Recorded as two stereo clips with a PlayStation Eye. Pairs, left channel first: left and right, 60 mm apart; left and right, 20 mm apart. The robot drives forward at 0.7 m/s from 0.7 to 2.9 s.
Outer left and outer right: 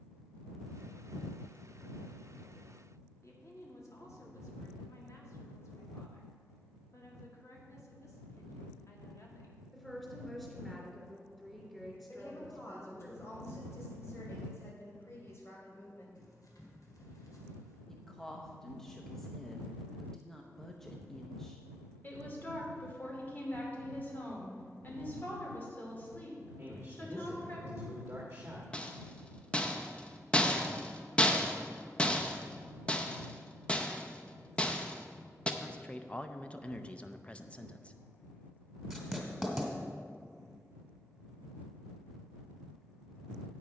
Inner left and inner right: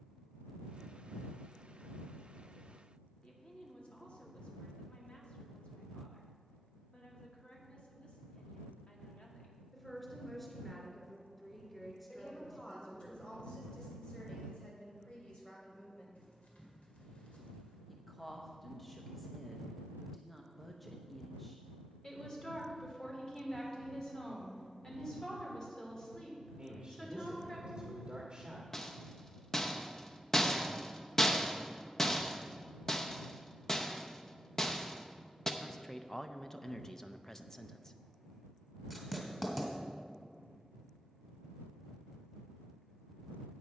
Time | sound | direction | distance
3.2 | a woman speaking | 60° left (ahead or behind) | 2 m
9.7 | a woman speaking | 5° left (ahead or behind) | 3 m
12.1 | a woman speaking | 50° left (ahead or behind) | 3.5 m
16.1 | writing | 80° left | 1.8 m
17.9 | a woman speaking | 10° left (ahead or behind) | 0.7 m
22.0 | a woman speaking | 30° left (ahead or behind) | 2.5 m
26.6 | a man speaking | 40° right (ahead or behind) | 1.3 m
28.7 | a rattle | 20° left (ahead or behind) | 0.7 m
35.6 | a man speaking | 20° left (ahead or behind) | 0.5 m
38.9 | writing | centre (ahead or behind) | 1.8 m